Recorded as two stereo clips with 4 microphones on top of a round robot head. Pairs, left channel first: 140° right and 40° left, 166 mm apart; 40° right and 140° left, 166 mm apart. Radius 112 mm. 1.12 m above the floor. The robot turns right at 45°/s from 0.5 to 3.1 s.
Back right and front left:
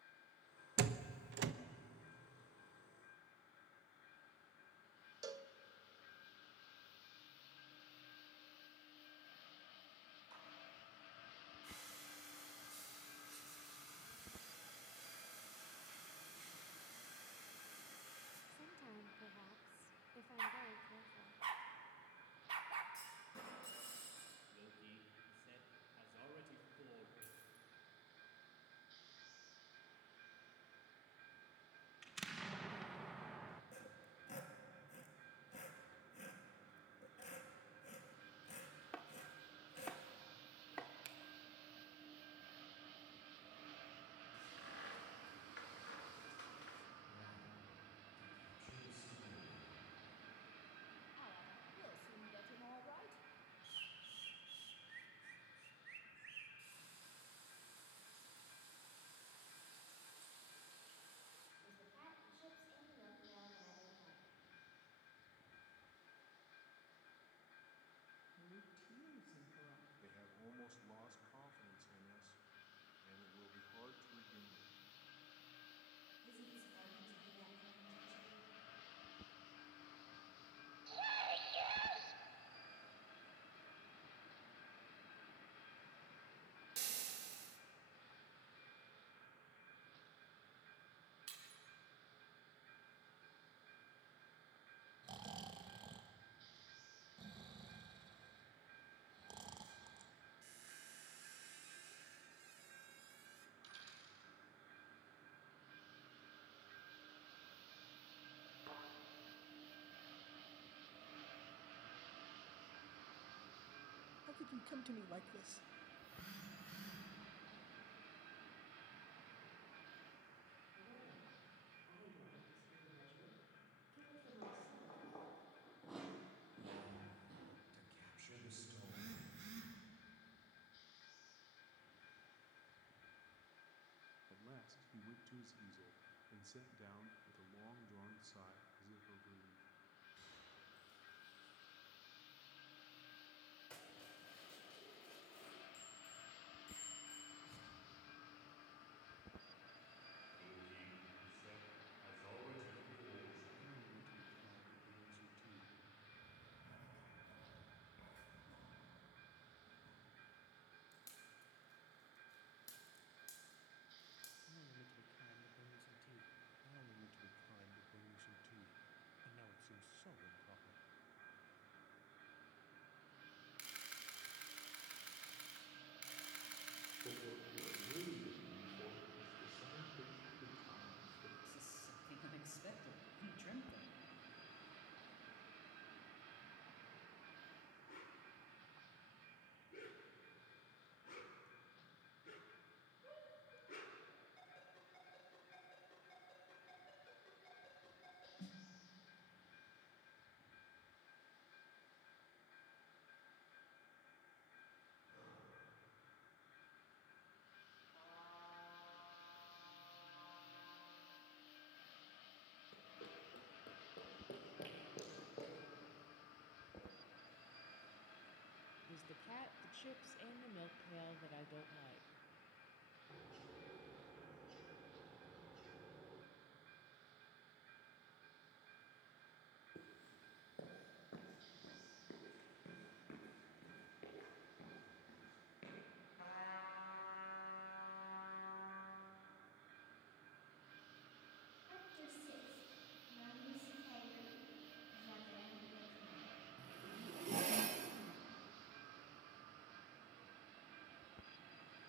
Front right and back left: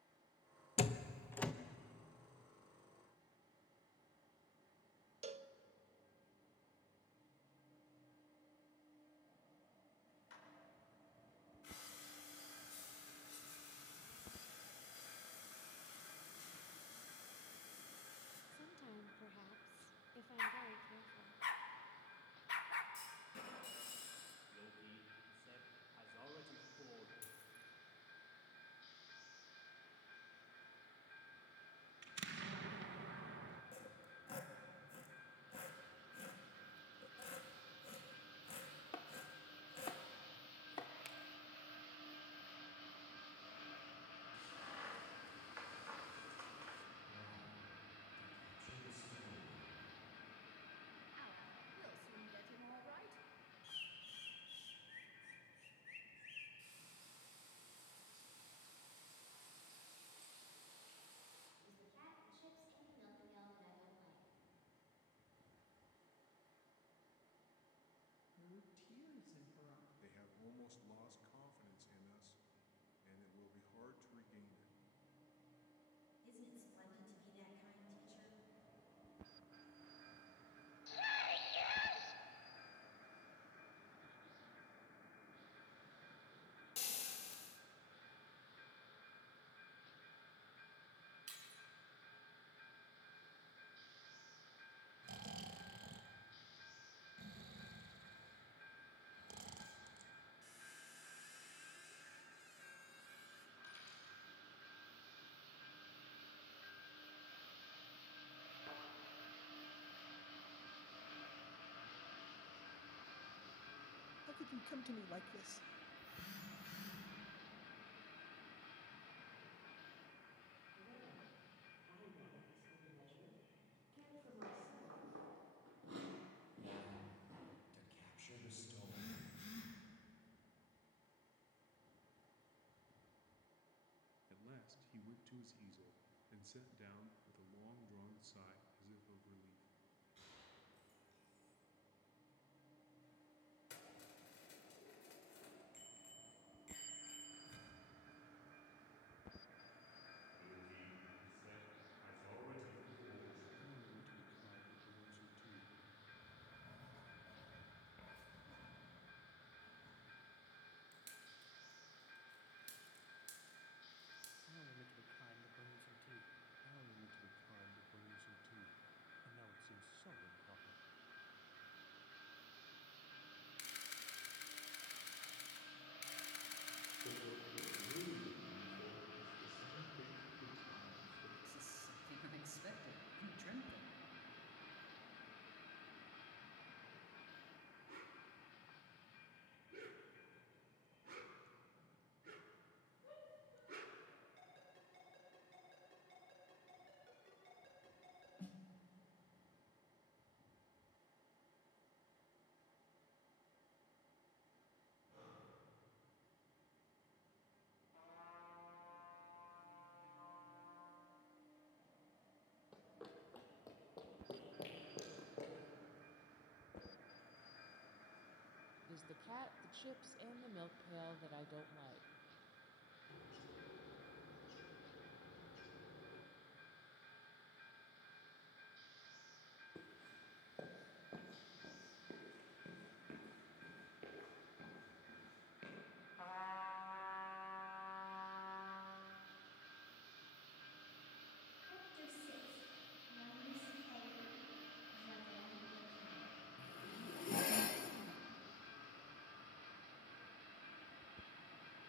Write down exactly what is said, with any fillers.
Sometime, perhaps, if I'm very careful. Loki, he said, has already called you. They have almost lost confidence in us, and it will be hard to regain it. Isn't it funny to be that kind of teacher? How could you come to me like this? To capture the stone. At last he went to his easel and sat down with a long-drawn sigh as if of relief. I only meant to be kind to bring you some tea. I only meant to be kind to bring you some tea. And now it seems so improper. But what you're really looking for is the scientific time. This is something unexpected. He dreamt them. It's the cat, the chips, and the milk pail that I don't like.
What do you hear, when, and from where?
0.8 s a door slam: 15° left, 0.7 m; by 1.5 s 50° left, 0.7 m
5.2 s a cowbell: 100° left, 0.7 m
10.3 s a clap: 25° right, 4.5 m
11.6 s breathing: 50° right, 8 m
18.5 s a woman speaking: 70° right, 0.8 m
20.4 s a dog barking: 20° right, 0.9 m
22.9 s a clunk: 75° right, 7.5 m
24.5 s a man speaking: 65° left, 2 m
27.2 s a dropped coin: 45° right, 2.5 m
32.0 s an explosion: 125° left, 1.0 m
33.7 s sawing: 95° right, 2.0 m
38.9 s chopping: 65° right, 0.7 m
41.0 s a finger snap: 50° left, 1.0 m
44.3 s a crack: 140° right, 3 m
47.1 s a man speaking: 110° right, 6.5 m
51.2 s a woman speaking: 160° left, 1.5 m
53.6 s a bird: 10° left, 2.5 m
56.6 s frying: 95° left, 8 m
61.6 s a woman speaking: 120° left, 6.5 m
68.4 s a woman speaking: 80° right, 1.6 m
70.0 s a man speaking: 45° right, 1.7 m
76.2 s a woman speaking: 30° right, 8.5 m
80.9 s a scream: 25° right, 1.5 m
86.8 s frying: 15° left, 1.7 m
91.3 s breaking glass: 95° left, 3.5 m
95.0 s snoring: 105° left, 0.7 m
100.4 s a squeak: 55° left, 0.9 m
103.6 s a dropped coin: 40° left, 5.5 m
108.7 s a thud: 95° left, 6 m
114.3 s a man speaking: 5° left, 0.6 m
116.0 s a phone buzzing: 60° right, 6 m
120.8 s a woman speaking: 85° left, 3 m
124.0 s footsteps: 165° left, 3.5 m; by 127.6 s 60° left, 2.5 m
126.6 s a man speaking: 15° left, 5.5 m
128.8 s a phone buzzing: 20° left, 4.5 m
134.3 s a man speaking: 105° left, 0.8 m
140.2 s a gunshot: 165° right, 7.5 m
143.7 s keys jangling: 60° right, 3 m
145.7 s a bicycle bell: 130° right, 8.5 m
147.4 s tearing paper: 55° right, 7.5 m
150.3 s a man speaking: 125° left, 6 m
153.6 s a man speaking: 15° left, 3.5 m
156.1 s writing: 120° right, 6.5 m
160.9 s a pop: 150° left, 2.5 m
164.5 s a man speaking: 115° right, 0.9 m
166.6 s a man speaking: 80° left, 0.7 m
173.6 s a camera shutter: 45° right, 2.5 m
177.0 s a man speaking: 40° right, 3 m
181.4 s a man speaking: 170° left, 1.7 m
187.9 s a whoosh: straight behind, 1.8 m
193.0 s a shout: 40° right, 4 m
194.4 s a ringtone: 120° left, 10 m
198.4 s a snare drum: 120° right, 1.3 m
205.1 s breathing: 165° right, 7.5 m
207.9 s a trumpet: 85° right, 4 m
212.7 s running footsteps: 135° right, 2.5 m; by 216.8 s 80° right, 5.5 m
218.8 s a woman speaking: 165° right, 0.9 m
223.1 s a bird: 50° right, 1.6 m
229.8 s footsteps: 110° right, 1.6 m; by 235.7 s straight behind, 7.5 m
236.2 s a trumpet: 115° right, 2.0 m
241.7 s a woman speaking: 80° right, 9 m
246.6 s a zipper: 5° right, 1.2 m